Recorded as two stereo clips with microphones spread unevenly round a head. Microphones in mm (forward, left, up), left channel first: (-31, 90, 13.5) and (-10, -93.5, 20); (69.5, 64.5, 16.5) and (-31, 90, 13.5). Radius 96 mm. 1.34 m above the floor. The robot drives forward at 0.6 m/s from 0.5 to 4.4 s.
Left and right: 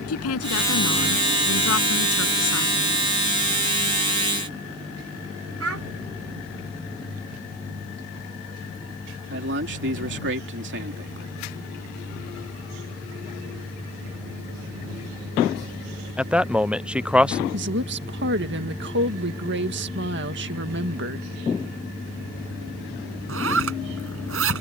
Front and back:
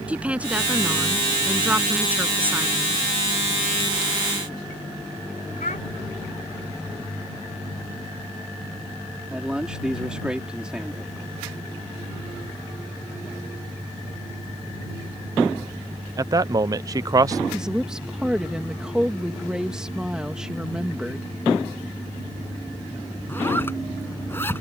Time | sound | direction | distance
0.1 | a woman speaking | 85° left | ?
5.6 | a child speaking | 60° right | ?
9.3 | a man speaking | 110° right | ?
16.2 | a man speaking | 170° right | ?
17.5 | a woman speaking | 110° right | ?
23.3 | a zipper | 95° right | ?